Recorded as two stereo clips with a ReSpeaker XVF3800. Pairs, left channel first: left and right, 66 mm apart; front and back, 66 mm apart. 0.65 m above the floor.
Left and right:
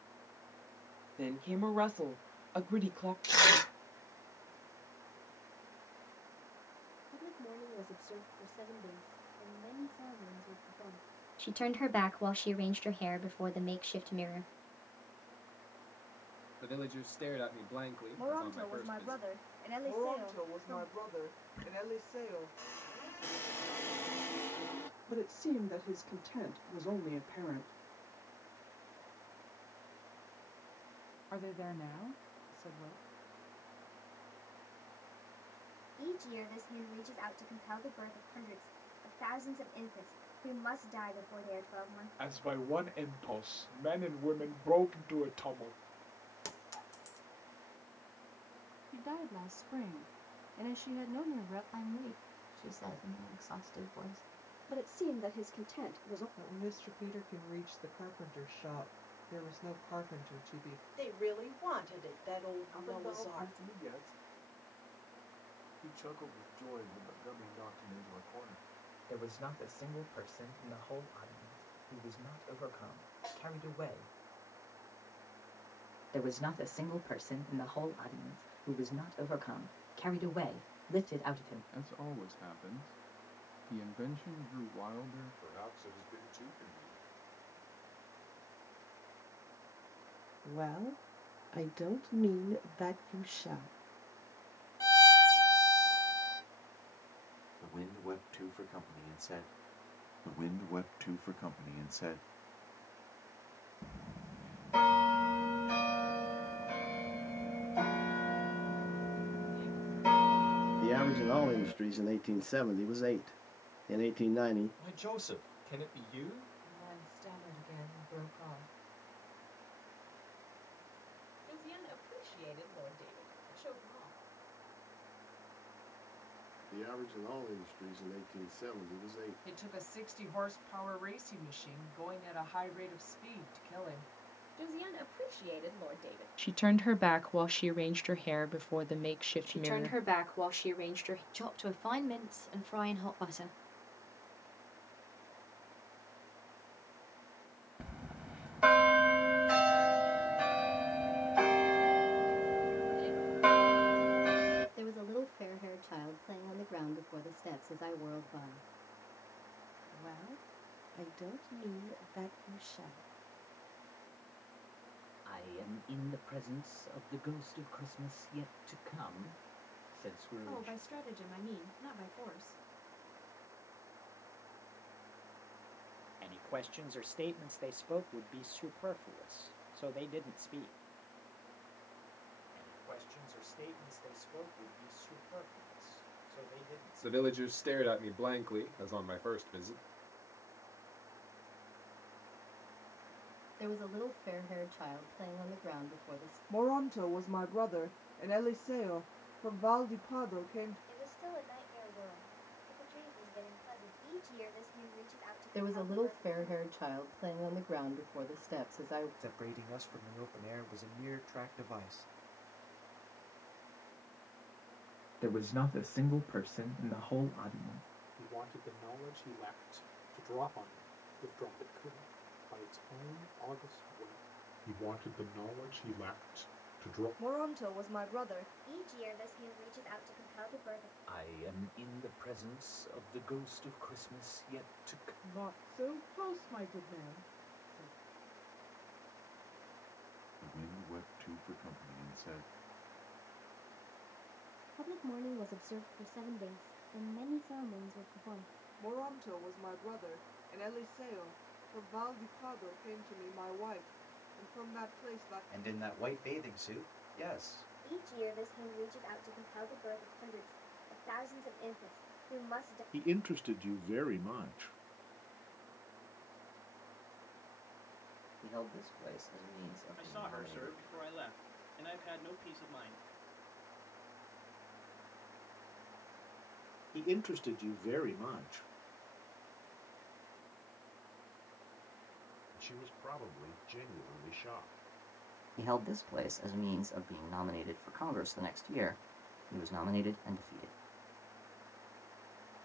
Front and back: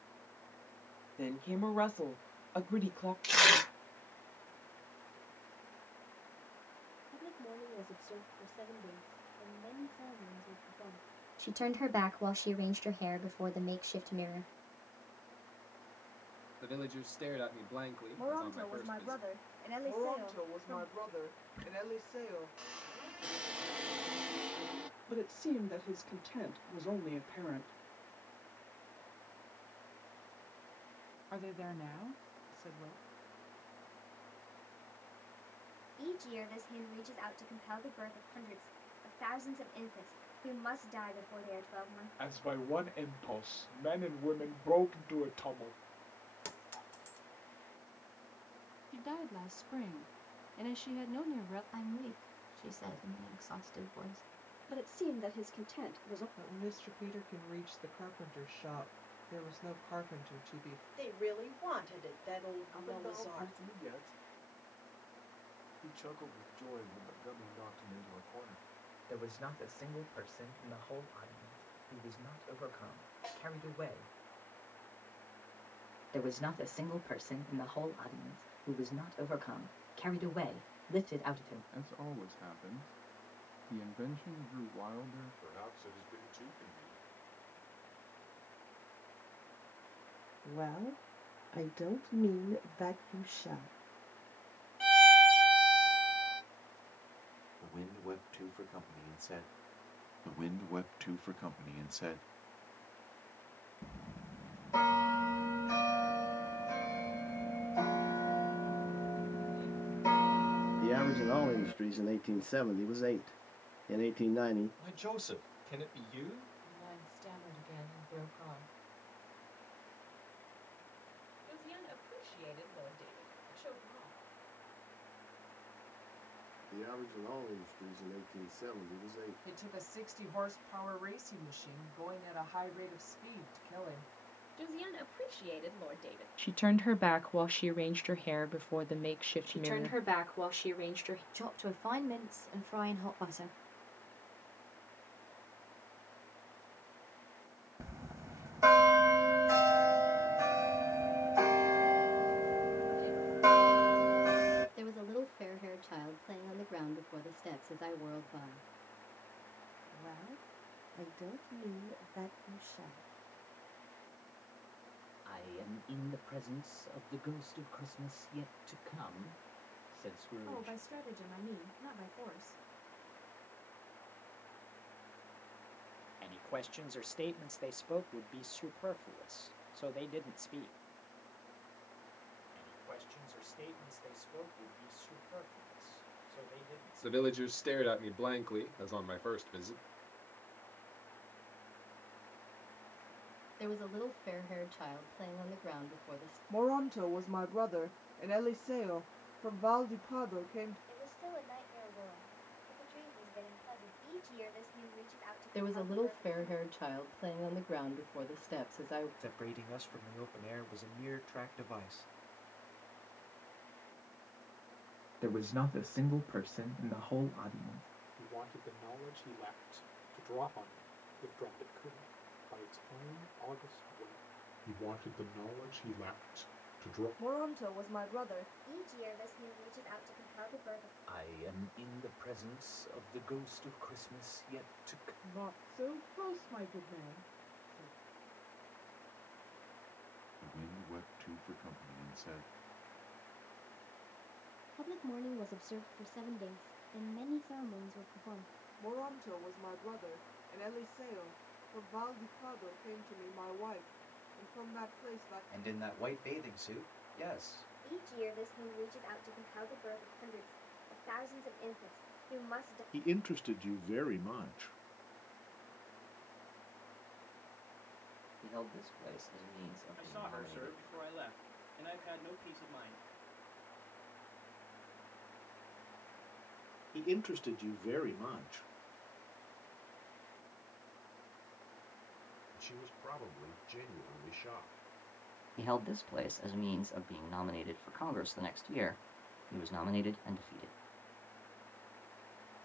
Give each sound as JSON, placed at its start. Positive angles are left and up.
{"t": 1.2, "sound": "a woman speaking", "azimuth_deg": -40, "distance_m": 1.0}
{"t": 3.2, "sound": "tearing paper", "azimuth_deg": 85, "distance_m": 1.2}
{"t": 7.1, "sound": "a woman speaking", "azimuth_deg": 50, "distance_m": 1.4}
{"t": 11.4, "sound": "a woman speaking", "azimuth_deg": 155, "distance_m": 1.1}
{"t": 16.6, "sound": "a man speaking", "azimuth_deg": 130, "distance_m": 1.0}
{"t": 18.2, "sound": "a woman speaking", "azimuth_deg": -140, "distance_m": 0.9}
{"t": 19.9, "sound": "a woman speaking", "azimuth_deg": 110, "distance_m": 1.8}
{"t": 21.6, "sound": "a squeak", "azimuth_deg": 115, "distance_m": 0.6}
{"t": 25.1, "sound": "a woman speaking", "azimuth_deg": 75, "distance_m": 2.0}
{"t": 31.3, "sound": "a woman speaking", "azimuth_deg": 85, "distance_m": 1.0}
{"t": 36.0, "sound": "a woman speaking", "azimuth_deg": 85, "distance_m": 1.6}
{"t": 42.2, "sound": "a man speaking", "azimuth_deg": -40, "distance_m": 1.0}
{"t": 46.5, "sound": "a clink", "azimuth_deg": 55, "distance_m": 1.0}
{"t": 48.9, "sound": "a woman speaking", "azimuth_deg": -75, "distance_m": 0.7}
{"t": 51.7, "sound": "a woman speaking", "azimuth_deg": 75, "distance_m": 3.0}
{"t": 54.7, "sound": "a woman speaking", "azimuth_deg": 80, "distance_m": 1.9}
{"t": 56.4, "sound": "a woman speaking", "azimuth_deg": 100, "distance_m": 1.0}
{"t": 61.0, "sound": "a woman speaking", "azimuth_deg": 70, "distance_m": 3.0}
{"t": 62.7, "sound": "a man speaking", "azimuth_deg": 105, "distance_m": 1.9}
{"t": 69.1, "sound": "a man speaking", "azimuth_deg": 70, "distance_m": 3.0}
{"t": 73.2, "sound": "a snare drum", "azimuth_deg": 75, "distance_m": 3.0}
{"t": 76.1, "sound": "a man speaking", "azimuth_deg": 75, "distance_m": 2.0}
{"t": 81.7, "sound": "a man speaking", "azimuth_deg": 145, "distance_m": 0.6}
{"t": 85.4, "sound": "a man speaking", "azimuth_deg": 60, "distance_m": 2.5}
{"t": 90.5, "sound": "a woman speaking", "azimuth_deg": 10, "distance_m": 0.9}
{"t": 94.8, "sound": "a violin", "azimuth_deg": 75, "distance_m": 1.2}
{"t": 97.6, "sound": "a man speaking", "azimuth_deg": 50, "distance_m": 1.8}
{"t": 100.2, "sound": "a man speaking", "azimuth_deg": 105, "distance_m": 0.7}
{"t": 103.8, "sound": "a bell", "azimuth_deg": 40, "distance_m": 2.0}
{"t": 110.8, "sound": "a man speaking", "azimuth_deg": 30, "distance_m": 0.6}
{"t": 114.8, "sound": "a man speaking", "azimuth_deg": 80, "distance_m": 2.5}
{"t": 116.6, "sound": "a woman speaking", "azimuth_deg": 90, "distance_m": 2.0}
{"t": 121.5, "sound": "a woman speaking", "azimuth_deg": 90, "distance_m": 2.0}
{"t": 126.7, "sound": "a man speaking", "azimuth_deg": 170, "distance_m": 0.9}
{"t": 129.4, "sound": "a woman speaking", "azimuth_deg": 160, "distance_m": 1.7}
{"t": 134.6, "sound": "a woman speaking", "azimuth_deg": -75, "distance_m": 0.8}
{"t": 136.4, "sound": "a woman speaking", "azimuth_deg": 30, "distance_m": 0.5}
{"t": 139.5, "sound": "a woman speaking", "azimuth_deg": 50, "distance_m": 1.7}
{"t": 141.3, "sound": "a woman speaking", "azimuth_deg": 165, "distance_m": 1.0}
{"t": 147.8, "sound": "a bell", "azimuth_deg": -155, "distance_m": 0.6}
{"t": 154.8, "sound": "a woman speaking", "azimuth_deg": 115, "distance_m": 1.3}
{"t": 159.9, "sound": "a woman speaking", "azimuth_deg": 170, "distance_m": 1.0}
{"t": 165.2, "sound": "a man speaking", "azimuth_deg": 120, "distance_m": 1.1}
{"t": 170.5, "sound": "a woman speaking", "azimuth_deg": 155, "distance_m": 1.3}
{"t": 176.2, "sound": "a man speaking", "azimuth_deg": -70, "distance_m": 0.5}
{"t": 182.6, "sound": "a man speaking", "azimuth_deg": 100, "distance_m": 1.8}
{"t": 187.0, "sound": "a man speaking", "azimuth_deg": -75, "distance_m": 0.9}
{"t": 193.6, "sound": "a woman speaking", "azimuth_deg": -75, "distance_m": 1.0}
{"t": 196.5, "sound": "a woman speaking", "azimuth_deg": 100, "distance_m": 0.8}
{"t": 200.9, "sound": "a woman speaking", "azimuth_deg": 75, "distance_m": 2.5}
{"t": 204.0, "sound": "a woman speaking", "azimuth_deg": 70, "distance_m": 3.0}
{"t": 205.5, "sound": "a woman speaking", "azimuth_deg": -65, "distance_m": 0.8}
{"t": 209.2, "sound": "a man speaking", "azimuth_deg": -80, "distance_m": 0.8}
{"t": 215.2, "sound": "a man speaking", "azimuth_deg": 130, "distance_m": 0.9}
{"t": 218.2, "sound": "a man speaking", "azimuth_deg": 55, "distance_m": 1.8}
{"t": 224.7, "sound": "a man speaking", "azimuth_deg": 35, "distance_m": 2.5}
{"t": 227.2, "sound": "a woman speaking", "azimuth_deg": -10, "distance_m": 1.1}
{"t": 228.7, "sound": "a woman speaking", "azimuth_deg": 165, "distance_m": 1.8}
{"t": 231.1, "sound": "a man speaking", "azimuth_deg": 135, "distance_m": 1.4}
{"t": 235.2, "sound": "a woman speaking", "azimuth_deg": 145, "distance_m": 1.0}
{"t": 240.4, "sound": "a man speaking", "azimuth_deg": 125, "distance_m": 1.1}
{"t": 244.8, "sound": "a woman speaking", "azimuth_deg": -80, "distance_m": 0.7}
{"t": 248.8, "sound": "a woman speaking", "azimuth_deg": 20, "distance_m": 0.9}
{"t": 255.5, "sound": "a man speaking", "azimuth_deg": 45, "distance_m": 2.5}
{"t": 257.8, "sound": "a woman speaking", "azimuth_deg": 60, "distance_m": 2.0}
{"t": 262.9, "sound": "a man speaking", "azimuth_deg": -55, "distance_m": 0.5}
{"t": 268.4, "sound": "a man speaking", "azimuth_deg": 80, "distance_m": 1.3}
{"t": 270.0, "sound": "a man speaking", "azimuth_deg": 150, "distance_m": 1.5}
{"t": 276.9, "sound": "a man speaking", "azimuth_deg": 70, "distance_m": 1.8}
{"t": 282.5, "sound": "a man speaking", "azimuth_deg": 35, "distance_m": 2.5}
{"t": 285.6, "sound": "a man speaking", "azimuth_deg": -60, "distance_m": 0.9}